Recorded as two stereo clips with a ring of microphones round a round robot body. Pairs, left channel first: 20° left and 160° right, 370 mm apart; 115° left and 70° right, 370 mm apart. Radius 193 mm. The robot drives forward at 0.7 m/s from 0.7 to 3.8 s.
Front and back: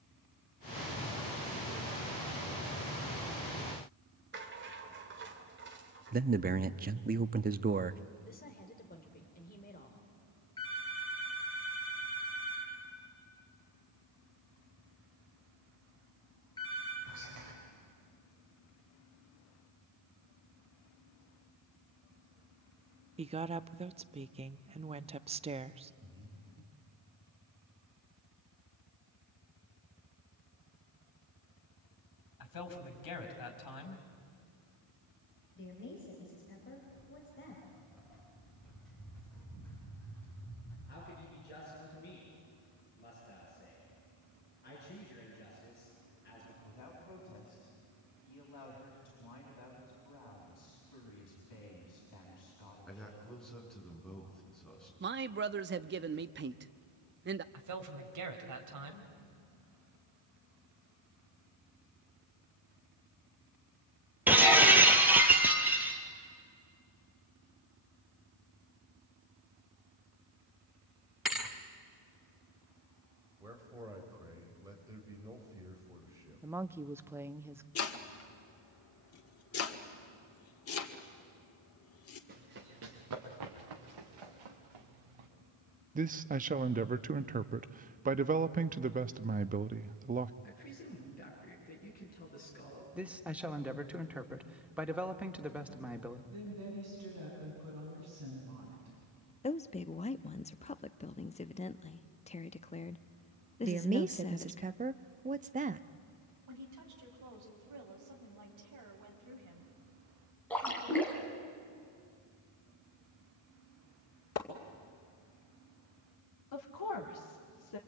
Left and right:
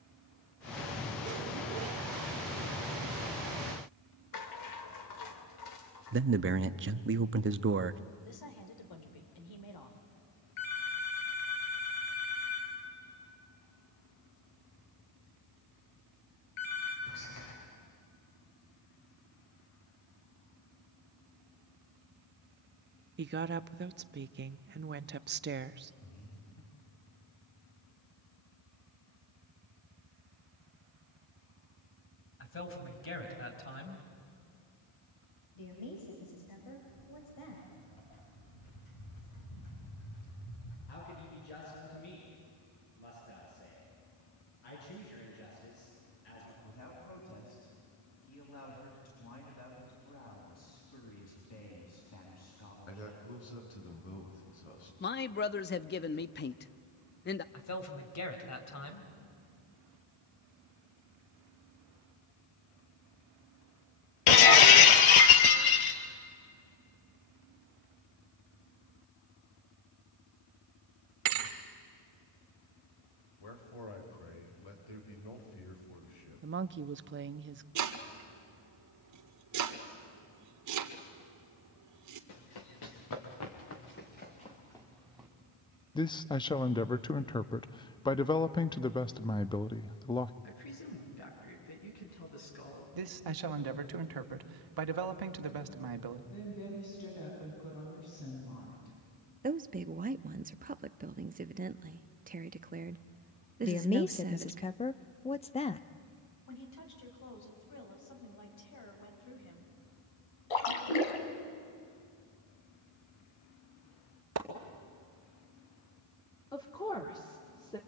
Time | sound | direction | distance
4.3 | a rattle | 140° left | 2 m
6.1 | a man speaking | 105° right | 0.7 m
8.2 | a woman speaking | 90° left | 2.5 m
10.6 | a phone ringing | 100° left | 6.5 m
17.1 | whispering | 160° left | 3.5 m
23.2 | a woman speaking | 100° right | 0.6 m
26.0 | breathing | 125° left | 6 m
32.4 | a man speaking | 55° left | 4.5 m
35.5 | a woman speaking | 80° left | 4 m
36.9 | footsteps | 115° left | 9.5 m
40.9 | a man speaking | 85° left | 7 m
46.6 | a man speaking | 65° left | 4.5 m
52.9 | a man speaking | 110° left | 6 m
55.0 | a man speaking | 160° left | 0.7 m
57.5 | a man speaking | 160° left | 3 m
64.3 | breaking glass | 115° left | 1.7 m
71.2 | a thud | 70° right | 1.7 m
73.4 | a man speaking | 120° left | 4 m
76.4 | a woman speaking | 80° right | 0.6 m
77.8 | chopping | 30° right | 1.8 m
82.3 | running footsteps | 135° left | 4 m
86.0 | a man speaking | 170° left | 0.7 m
90.4 | a man speaking | 90° left | 7 m
93.0 | a man speaking | 70° right | 1.5 m
96.3 | a woman speaking | 155° left | 6 m
99.4 | a woman speaking | 30° right | 0.6 m
103.6 | a woman speaking | 165° left | 0.6 m
106.5 | a woman speaking | 160° left | 4.5 m
110.5 | a splash | 110° left | 2.5 m
114.3 | a splash | 25° right | 2.5 m
116.5 | a woman speaking | 35° left | 1.7 m